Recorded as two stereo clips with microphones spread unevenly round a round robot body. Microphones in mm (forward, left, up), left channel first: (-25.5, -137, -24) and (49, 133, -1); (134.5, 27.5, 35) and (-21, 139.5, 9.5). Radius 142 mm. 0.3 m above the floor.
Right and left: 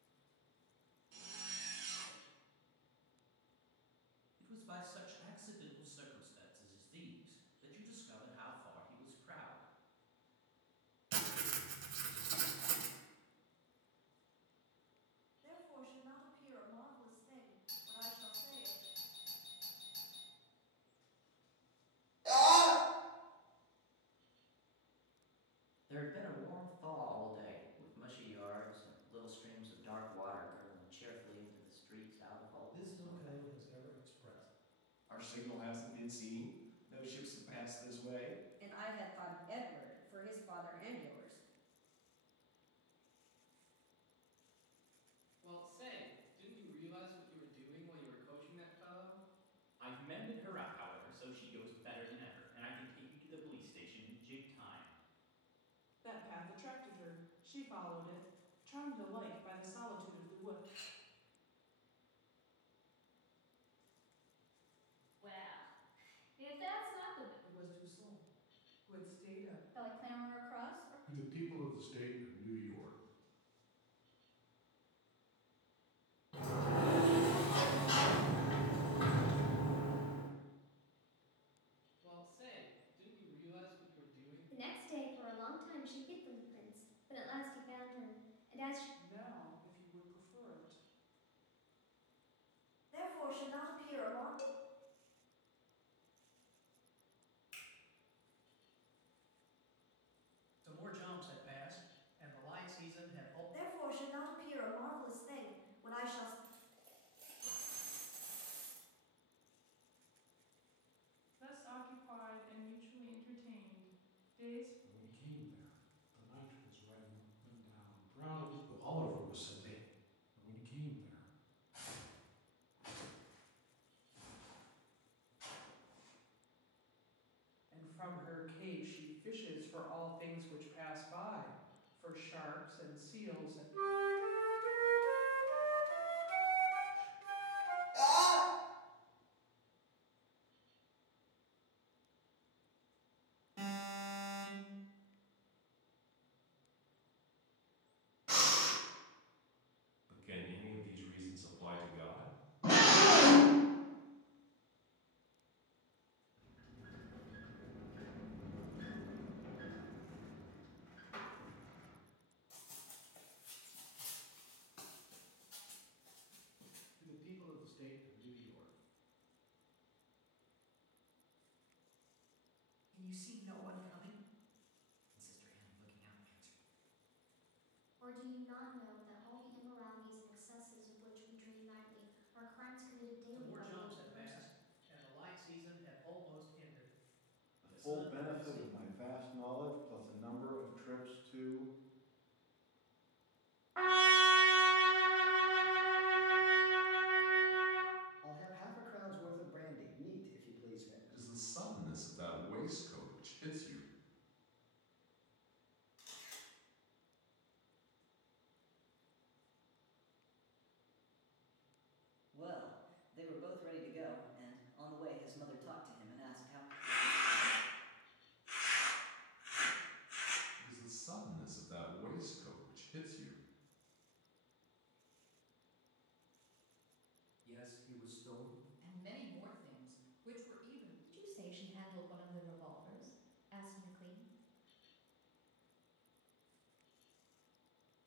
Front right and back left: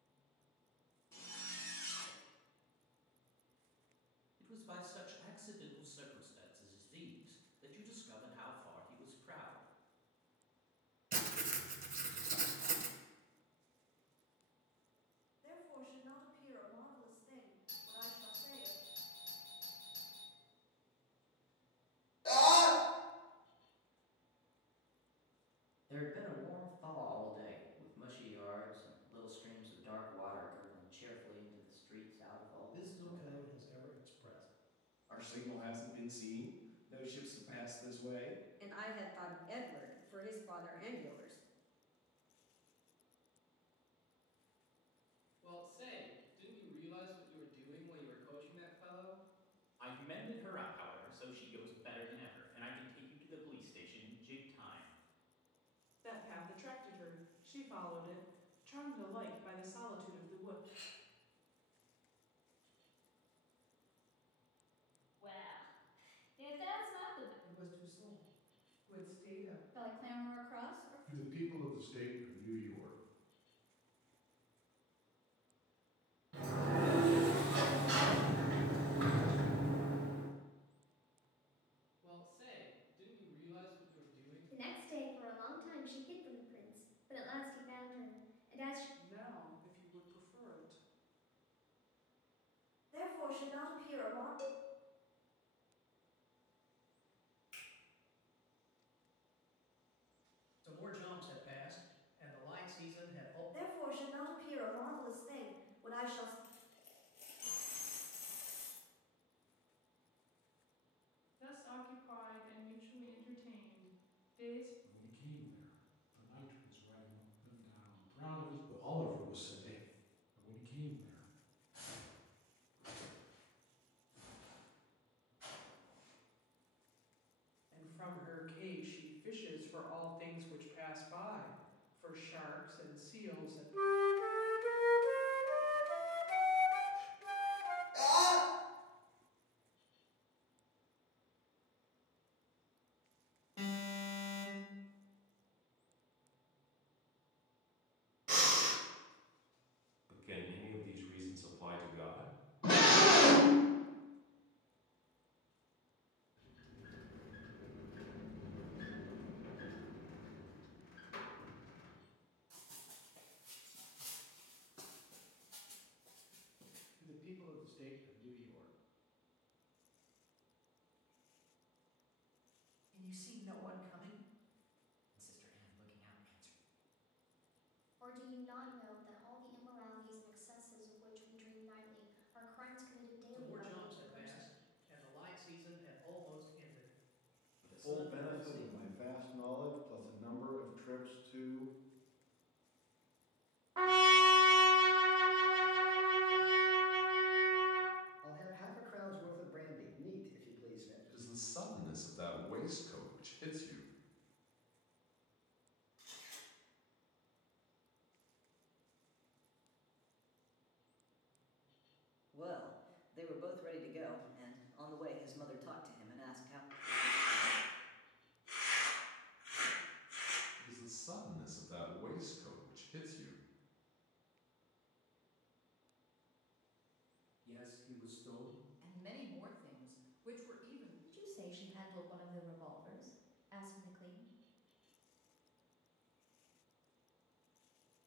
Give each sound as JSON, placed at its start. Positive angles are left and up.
{"t": 1.1, "sound": "a zipper", "azimuth_deg": 40, "distance_m": 0.8}
{"t": 4.4, "sound": "a man speaking", "azimuth_deg": 85, "distance_m": 1.3}
{"t": 11.1, "sound": "writing", "azimuth_deg": 95, "distance_m": 0.6}
{"t": 15.4, "sound": "a woman speaking", "azimuth_deg": 0, "distance_m": 1.5}
{"t": 17.7, "sound": "a doorbell", "azimuth_deg": -100, "distance_m": 1.9}
{"t": 22.2, "sound": "a scream", "azimuth_deg": 10, "distance_m": 1.1}
{"t": 25.9, "sound": "a man speaking", "azimuth_deg": -105, "distance_m": 1.4}
{"t": 32.7, "sound": "a man speaking", "azimuth_deg": 5, "distance_m": 1.7}
{"t": 35.1, "sound": "a man speaking", "azimuth_deg": -110, "distance_m": 1.2}
{"t": 38.6, "sound": "a woman speaking", "azimuth_deg": 75, "distance_m": 0.9}
{"t": 45.4, "sound": "a man speaking", "azimuth_deg": 0, "distance_m": 1.7}
{"t": 49.8, "sound": "a man speaking", "azimuth_deg": 40, "distance_m": 1.1}
{"t": 56.0, "sound": "a woman speaking", "azimuth_deg": -130, "distance_m": 0.9}
{"t": 60.6, "sound": "a clink", "azimuth_deg": -90, "distance_m": 1.7}
{"t": 65.2, "sound": "a woman speaking", "azimuth_deg": 20, "distance_m": 1.8}
{"t": 67.4, "sound": "a woman speaking", "azimuth_deg": -95, "distance_m": 2.0}
{"t": 69.7, "sound": "a woman speaking", "azimuth_deg": 155, "distance_m": 0.9}
{"t": 71.1, "sound": "a man speaking", "azimuth_deg": -155, "distance_m": 1.3}
{"t": 76.3, "sound": "a sliding door", "azimuth_deg": -175, "distance_m": 0.6}
{"t": 82.0, "sound": "a man speaking", "azimuth_deg": -140, "distance_m": 1.4}
{"t": 84.5, "sound": "a woman speaking", "azimuth_deg": -125, "distance_m": 0.9}
{"t": 89.0, "sound": "a woman speaking", "azimuth_deg": -145, "distance_m": 1.5}
{"t": 92.9, "sound": "a woman speaking", "azimuth_deg": -150, "distance_m": 1.4}
{"t": 94.4, "sound": "a cowbell", "azimuth_deg": -80, "distance_m": 0.7}
{"t": 97.5, "sound": "a finger snap", "azimuth_deg": -95, "distance_m": 1.6}
{"t": 100.6, "sound": "a man speaking", "azimuth_deg": -10, "distance_m": 1.5}
{"t": 103.5, "sound": "a woman speaking", "azimuth_deg": -125, "distance_m": 1.1}
{"t": 106.4, "sound": "a dropped coin", "azimuth_deg": 0, "distance_m": 0.8}
{"t": 111.4, "sound": "a woman speaking", "azimuth_deg": -5, "distance_m": 1.6}
{"t": 114.8, "sound": "a man speaking", "azimuth_deg": -85, "distance_m": 1.7}
{"t": 118.7, "sound": "a man speaking", "azimuth_deg": -95, "distance_m": 1.6}
{"t": 120.4, "sound": "a man speaking", "azimuth_deg": -135, "distance_m": 1.1}
{"t": 121.7, "sound": "footsteps", "azimuth_deg": -80, "distance_m": 1.4}
{"t": 127.7, "sound": "a woman speaking", "azimuth_deg": -40, "distance_m": 1.1}
{"t": 133.7, "sound": "a flute", "azimuth_deg": 60, "distance_m": 0.6}
{"t": 137.9, "sound": "a scream", "azimuth_deg": -100, "distance_m": 1.3}
{"t": 143.6, "sound": "an alarm", "azimuth_deg": 15, "distance_m": 1.4}
{"t": 148.3, "sound": "breathing", "azimuth_deg": 145, "distance_m": 0.7}
{"t": 150.1, "sound": "a man speaking", "azimuth_deg": 105, "distance_m": 1.1}
{"t": 152.6, "sound": "a scream", "azimuth_deg": -75, "distance_m": 1.0}
{"t": 156.4, "sound": "a sliding door", "azimuth_deg": -30, "distance_m": 0.6}
{"t": 162.5, "sound": "running footsteps", "azimuth_deg": 180, "distance_m": 0.6}
{"t": 167.0, "sound": "a man speaking", "azimuth_deg": -135, "distance_m": 1.9}
{"t": 172.9, "sound": "a man speaking", "azimuth_deg": 60, "distance_m": 1.2}
{"t": 178.0, "sound": "a woman speaking", "azimuth_deg": 65, "distance_m": 1.4}
{"t": 183.3, "sound": "a man speaking", "azimuth_deg": 25, "distance_m": 1.8}
{"t": 187.6, "sound": "a man speaking", "azimuth_deg": -20, "distance_m": 1.0}
{"t": 193.8, "sound": "a trumpet", "azimuth_deg": 165, "distance_m": 0.5}
{"t": 198.2, "sound": "a man speaking", "azimuth_deg": -120, "distance_m": 1.0}
{"t": 201.1, "sound": "a man speaking", "azimuth_deg": 30, "distance_m": 1.2}
{"t": 206.0, "sound": "a camera shutter", "azimuth_deg": -130, "distance_m": 1.2}
{"t": 212.3, "sound": "a man speaking", "azimuth_deg": 65, "distance_m": 0.9}
{"t": 216.7, "sound": "tearing paper", "azimuth_deg": -65, "distance_m": 0.9}
{"t": 220.6, "sound": "a man speaking", "azimuth_deg": 140, "distance_m": 1.1}
{"t": 227.4, "sound": "a man speaking", "azimuth_deg": -120, "distance_m": 1.8}
{"t": 228.8, "sound": "a woman speaking", "azimuth_deg": 95, "distance_m": 1.0}
{"t": 231.0, "sound": "a woman speaking", "azimuth_deg": 115, "distance_m": 0.9}